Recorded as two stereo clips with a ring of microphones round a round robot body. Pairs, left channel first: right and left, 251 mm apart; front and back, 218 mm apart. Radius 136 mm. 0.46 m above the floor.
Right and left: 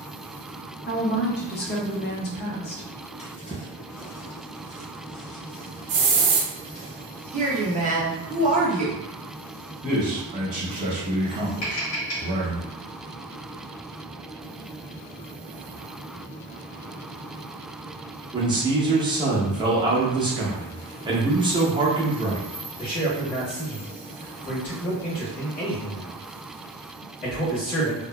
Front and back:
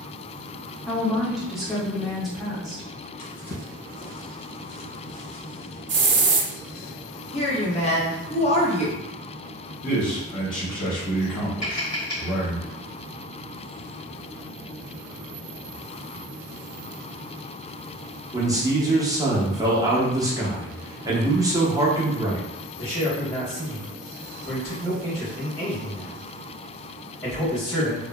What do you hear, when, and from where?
0.9 s a woman speaking: 90° right, 0.8 m
3.2 s a drawer: 25° right, 1.0 m
5.9 s a hiss: 140° left, 0.6 m
7.3 s a woman speaking: 45° left, 1.0 m
9.8 s a man speaking: 45° left, 1.3 m
11.6 s tapping: 95° right, 1.3 m
18.3 s a man speaking: 130° left, 0.8 m
22.8 s a man speaking: 60° right, 1.5 m